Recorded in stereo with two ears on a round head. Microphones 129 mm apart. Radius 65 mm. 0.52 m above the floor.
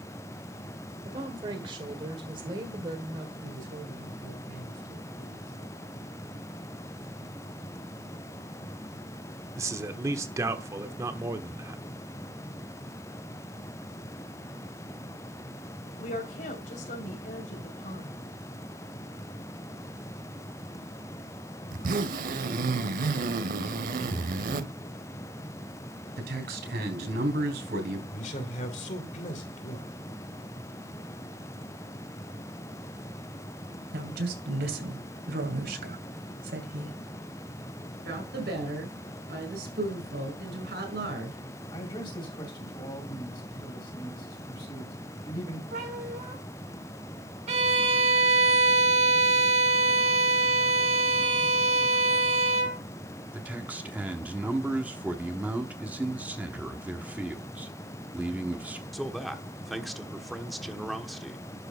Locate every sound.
1.1 s a woman speaking: 30° right (ahead or behind), 1.7 m
3.4 s a man speaking: 70° right (ahead or behind), 7 m
9.6 s a man speaking: 20° right (ahead or behind), 1.1 m
16.0 s a woman speaking: 55° left (ahead or behind), 3 m
21.7 s a zipper: 60° right (ahead or behind), 0.7 m
26.2 s a man speaking: 80° right, 3 m
28.1 s a man speaking: 50° left (ahead or behind), 2 m
33.9 s a woman speaking: 70° right (ahead or behind), 2.5 m
38.0 s a woman speaking: 80° right, 6 m
41.7 s a man speaking: 30° left (ahead or behind), 2.5 m
45.7 s a cat meowing: 75° right (ahead or behind), 6 m
47.5 s a violin: 50° right (ahead or behind), 2 m
53.3 s a man speaking: 10° right (ahead or behind), 1.1 m
58.9 s a man speaking: centre (ahead or behind), 1.3 m